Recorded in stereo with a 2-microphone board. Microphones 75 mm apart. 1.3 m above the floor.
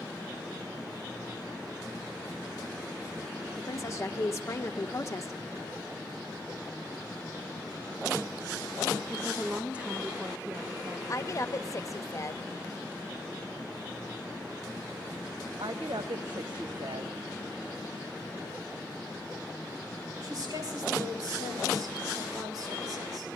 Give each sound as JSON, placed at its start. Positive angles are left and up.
{"t": 3.6, "sound": "a woman speaking", "side_deg": 40, "distance_m": 0.7}
{"t": 9.1, "sound": "a woman speaking", "side_deg": -20, "distance_m": 1.8}
{"t": 11.1, "sound": "a woman speaking", "side_deg": 45, "distance_m": 0.8}
{"t": 15.6, "sound": "a woman speaking", "side_deg": -80, "distance_m": 0.6}
{"t": 20.2, "sound": "a woman speaking", "side_deg": -50, "distance_m": 6.0}